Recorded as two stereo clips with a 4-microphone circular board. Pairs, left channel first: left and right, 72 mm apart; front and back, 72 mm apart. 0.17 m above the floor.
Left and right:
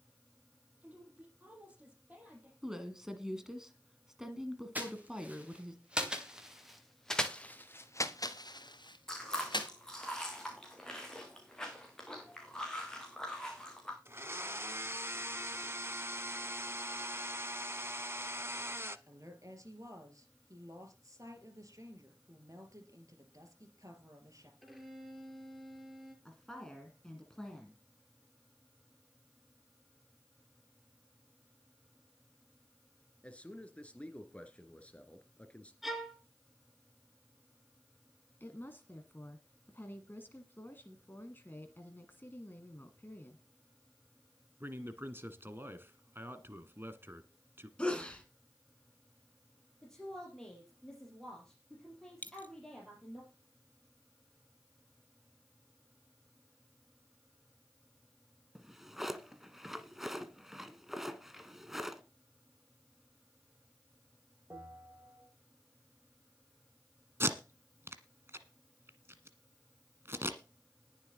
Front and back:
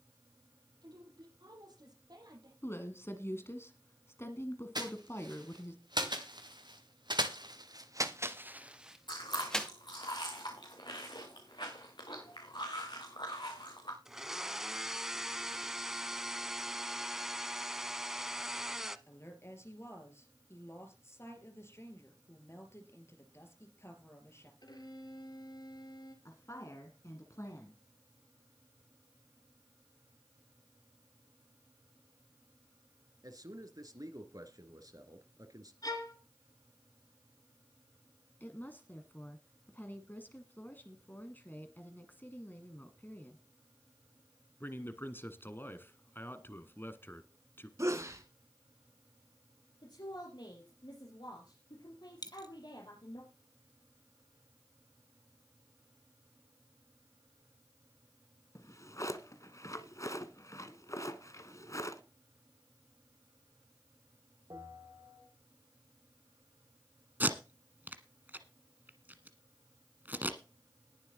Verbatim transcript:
"And it would be almost as bad that—" "Hello," said Eustace, standing before the fire with his... Alert as he was, he lost sight of the stranger, who melted into the dusky cover of the shadow. A fire and a plan. As soon as this legal question was settled, a cons- It must, therefore, have had a brisk and flourishing foreign trade at an exceedingly remote period. Bringing the princess to life, I ought to have left her to... The two old maids, Missus Walsh, who complains every day about the no...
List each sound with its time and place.
0.8 s a woman speaking: 160° right, 5.5 m
2.6 s a woman speaking: 10° right, 1.6 m
4.8 s footsteps: 160° right, 5.5 m; by 9.7 s 80° left, 3 m
9.1 s chewing: 10° left, 4 m
14.1 s a blender: 100° right, 0.6 m
19.1 s a woman speaking: 50° right, 3.5 m
24.6 s a violin: straight ahead, 3 m
26.2 s a woman speaking: 15° left, 2 m
33.2 s a man speaking: 160° left, 2 m
35.8 s a violin: 5° right, 2.5 m
38.4 s a woman speaking: 45° left, 1.4 m
44.6 s a man speaking: 45° right, 1.4 m
47.8 s a sneeze: 160° left, 1.7 m
49.8 s a woman speaking: 10° left, 4.5 m
52.2 s a dropped coin: 25° left, 0.9 m
58.5 s a drawer: 5° right, 1.0 m
64.5 s a bell: 150° right, 8.5 m
67.2 s tape being pulled: 125° right, 1.3 m